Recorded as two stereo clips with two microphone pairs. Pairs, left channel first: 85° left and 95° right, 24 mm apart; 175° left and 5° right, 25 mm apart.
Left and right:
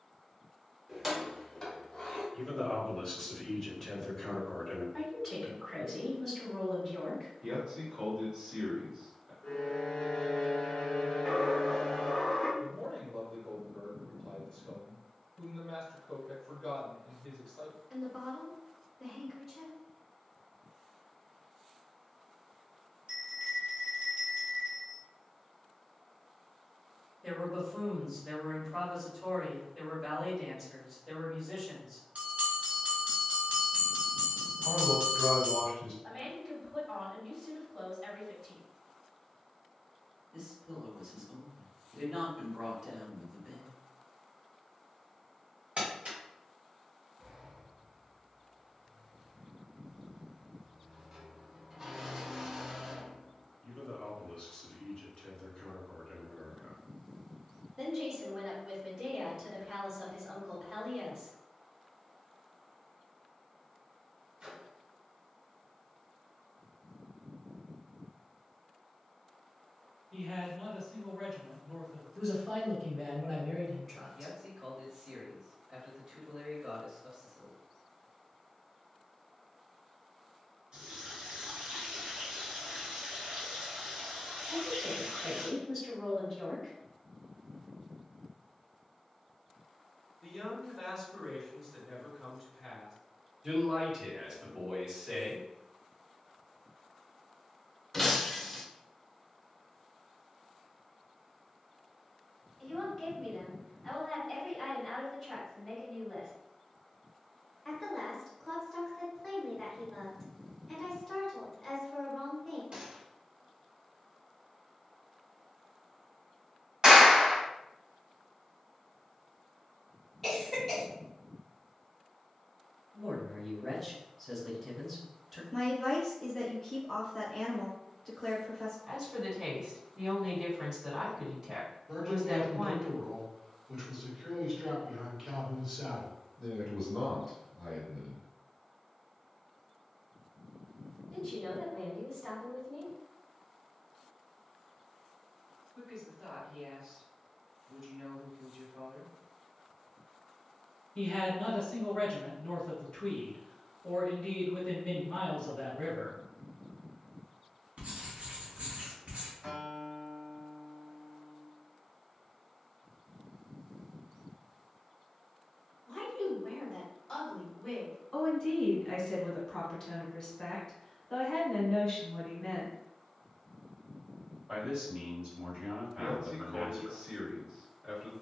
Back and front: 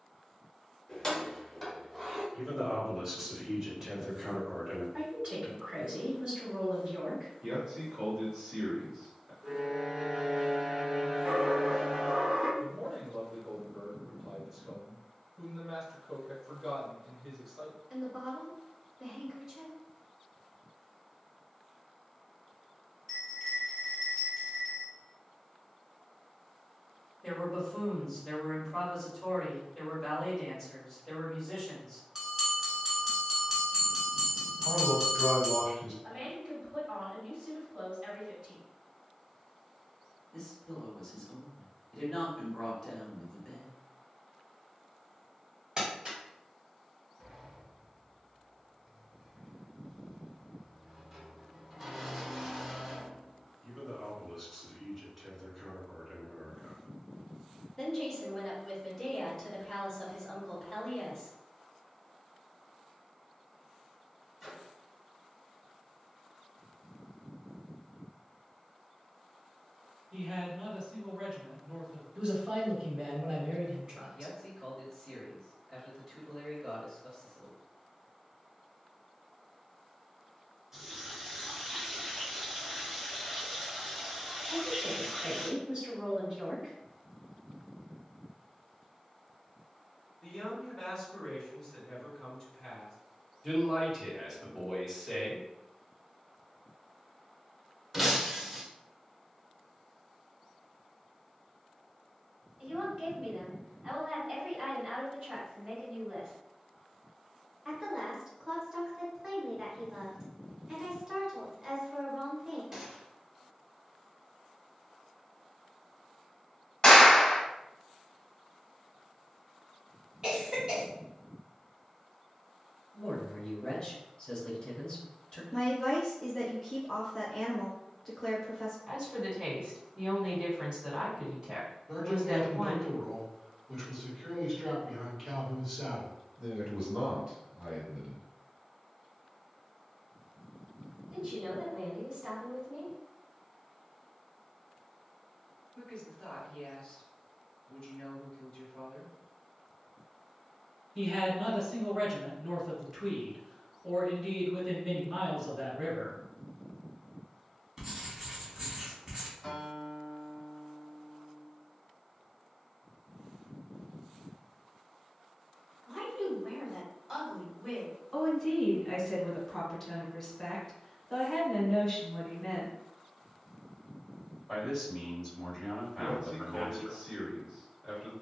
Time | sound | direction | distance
0.9 | keys jangling | 145° right | 0.7 m
2.3 | a man speaking | 40° left | 1.3 m
4.9 | a woman speaking | 10° right | 1.9 m
7.4 | a man speaking | 40° right | 1.0 m
9.4 | a violin | 50° left | 0.7 m
11.2 | a dropped coin | 10° left | 0.8 m
12.6 | a man speaking | 60° left | 1.9 m
17.9 | a woman speaking | 25° right | 1.0 m
23.1 | a bell | 90° right | 1.9 m
27.2 | a man speaking | 145° right | 1.3 m
32.1 | a bell | 90° right | 0.8 m
34.6 | a man speaking | 65° right | 1.7 m
36.0 | a woman speaking | 10° right | 1.8 m
40.3 | a woman speaking | 115° right | 1.1 m
45.8 | crumpling | 65° right | 1.1 m
47.2 | a sliding door | 55° right | 0.7 m
53.6 | a man speaking | 65° left | 1.3 m
57.8 | a woman speaking | 115° right | 1.5 m
64.4 | a microwave | 90° right | 1.5 m
70.1 | a man speaking | straight ahead | 1.0 m
72.2 | a man speaking | 10° left | 1.1 m
74.2 | a man speaking | 90° right | 1.0 m
80.7 | a running tap | 70° right | 0.8 m
84.5 | a woman speaking | 10° left | 1.8 m
90.2 | a man speaking | 175° left | 1.4 m
93.4 | a man speaking | 65° right | 0.9 m
97.9 | breaking glass | 30° left | 0.5 m
102.6 | a woman speaking | straight ahead | 1.9 m
107.7 | a woman speaking | 30° left | 1.0 m
112.7 | a gunshot | 75° right | 1.1 m
116.8 | a clap | 130° right | 1.2 m
120.2 | a cough | 15° left | 1.0 m
122.9 | a man speaking | 175° left | 1.0 m
125.5 | a woman speaking | 90° left | 0.9 m
128.9 | a woman speaking | 40° right | 1.3 m
131.9 | a man speaking | 90° right | 1.1 m
136.4 | a man speaking | 5° left | 2.0 m
141.1 | a woman speaking | 20° left | 1.7 m
145.8 | a woman speaking | 135° right | 1.4 m
150.9 | a man speaking | 65° left | 1.3 m
157.8 | writing | 75° right | 0.9 m
159.4 | a guitar | 110° right | 1.7 m
165.8 | a woman speaking | 50° left | 1.3 m
168.1 | a woman speaking | 110° left | 0.9 m
174.5 | a man speaking | 85° right | 1.6 m
176.0 | a man speaking | 40° right | 1.2 m